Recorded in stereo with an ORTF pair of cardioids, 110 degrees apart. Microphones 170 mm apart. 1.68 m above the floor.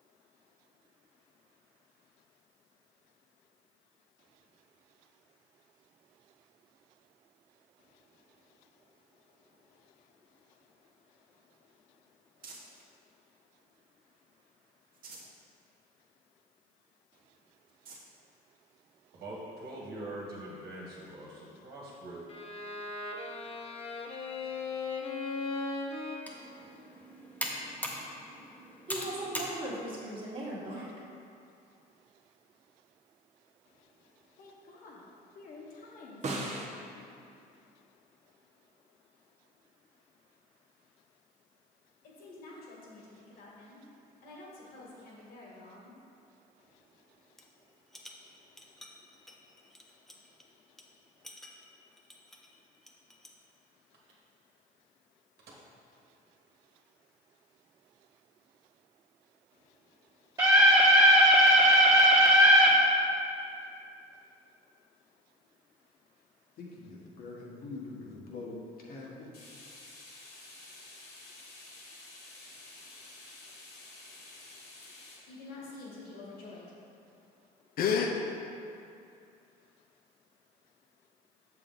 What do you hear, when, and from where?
12.4 s crumpling: 60° right, 1.3 m
19.1 s a man speaking: 65° right, 1.8 m
22.3 s a violin: 35° left, 0.8 m
26.3 s typing on a keyboard: 10° left, 1.1 m
28.9 s a woman speaking: 30° right, 1.7 m
34.4 s a woman speaking: 55° left, 1.7 m
36.2 s a snare drum: 45° right, 1.0 m
42.0 s a woman speaking: 65° left, 2.5 m
47.4 s a rattle: straight ahead, 0.7 m
53.9 s a microwave: 70° right, 1.7 m
60.4 s a scream: 20° right, 1.5 m
66.6 s a man speaking: 60° left, 1.7 m
69.3 s frying: 70° left, 2.5 m
75.3 s a woman speaking: 65° left, 2.5 m
77.8 s a gasp: 60° left, 0.7 m